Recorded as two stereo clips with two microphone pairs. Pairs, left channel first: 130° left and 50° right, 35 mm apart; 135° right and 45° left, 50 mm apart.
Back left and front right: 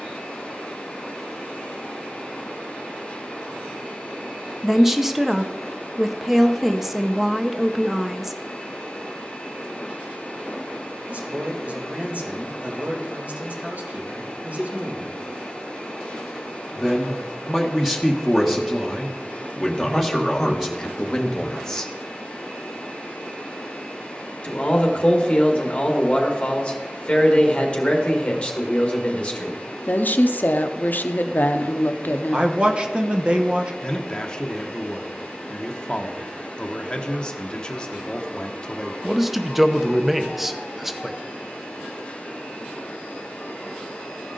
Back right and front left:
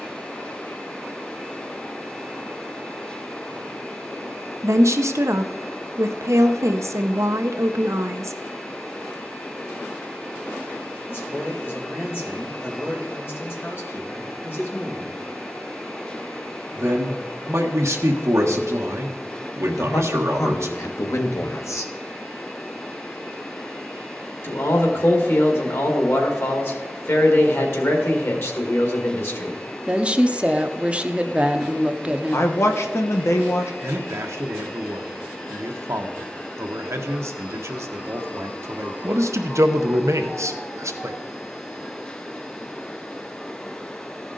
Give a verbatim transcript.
Then she stood up, with pale face and wide open eyes. "This boy is a grandson of Lord Princeton's housekeeper, Missus Mooney." "Then might we speak for a supply?" went on Mister Roberts at the windlass. To all the coal fields and all the waterfalls, Faraday had directly hitched the wheels of industry. Then she sat where she had been and looked at him. I watched them and they watched unabashedly at the wood, and we followed, over hedges and ditches they both went till they... "What is to be done with the remains?" asked Clayton.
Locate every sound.
4.6 s a woman speaking: 35° left, 0.7 m
11.1 s a man speaking: 95° right, 2 m
16.7 s a man speaking: 35° left, 1.2 m
19.7 s a man speaking: 155° right, 1.1 m
24.4 s a man speaking: 165° right, 1.7 m
29.9 s a woman speaking: 110° left, 0.6 m
32.3 s a man speaking: 110° right, 1.1 m
33.8 s a man speaking: 65° left, 0.8 m
39.0 s a man speaking: 35° left, 0.7 m